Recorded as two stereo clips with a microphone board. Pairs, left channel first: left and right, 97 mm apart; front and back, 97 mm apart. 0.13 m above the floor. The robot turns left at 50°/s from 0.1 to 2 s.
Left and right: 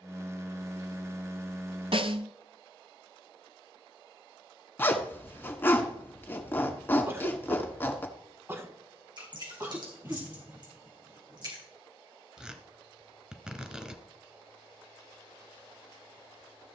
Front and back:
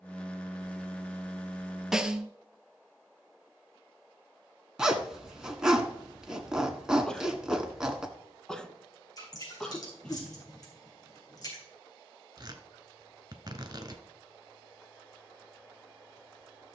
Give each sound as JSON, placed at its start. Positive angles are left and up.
{"t": 1.9, "sound": "a snare drum", "azimuth_deg": -95, "distance_m": 0.7}
{"t": 4.8, "sound": "a zipper", "azimuth_deg": 110, "distance_m": 1.5}
{"t": 7.1, "sound": "a cough", "azimuth_deg": -75, "distance_m": 1.1}
{"t": 9.2, "sound": "dripping", "azimuth_deg": -50, "distance_m": 5.5}
{"t": 12.4, "sound": "tearing paper", "azimuth_deg": -165, "distance_m": 1.5}